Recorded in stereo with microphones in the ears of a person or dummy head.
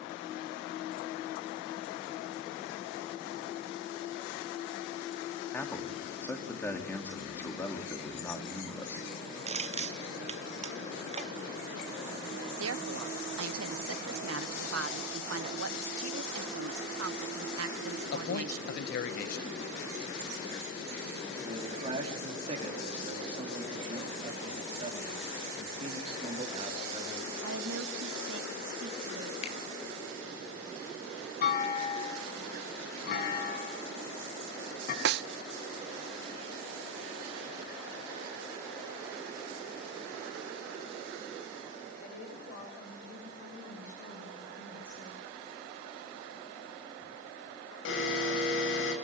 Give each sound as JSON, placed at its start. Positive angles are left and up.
{"t": 5.5, "sound": "a man speaking", "side_deg": 15, "distance_m": 3.0}
{"t": 9.4, "sound": "crushing", "side_deg": -30, "distance_m": 1.0}
{"t": 12.6, "sound": "a woman speaking", "side_deg": -85, "distance_m": 0.9}
{"t": 18.1, "sound": "a man speaking", "side_deg": 55, "distance_m": 1.1}
{"t": 21.4, "sound": "a man speaking", "side_deg": -40, "distance_m": 3.5}
{"t": 27.4, "sound": "a woman speaking", "side_deg": -85, "distance_m": 2.5}
{"t": 29.4, "sound": "a finger snap", "side_deg": 35, "distance_m": 5.0}
{"t": 31.4, "sound": "a clunk", "side_deg": 50, "distance_m": 4.5}
{"t": 35.0, "sound": "a snare drum", "side_deg": -65, "distance_m": 0.5}
{"t": 42.0, "sound": "a woman speaking", "side_deg": 45, "distance_m": 6.5}
{"t": 43.4, "sound": "a woman speaking", "side_deg": 55, "distance_m": 6.0}
{"t": 47.9, "sound": "an alarm", "side_deg": 70, "distance_m": 7.5}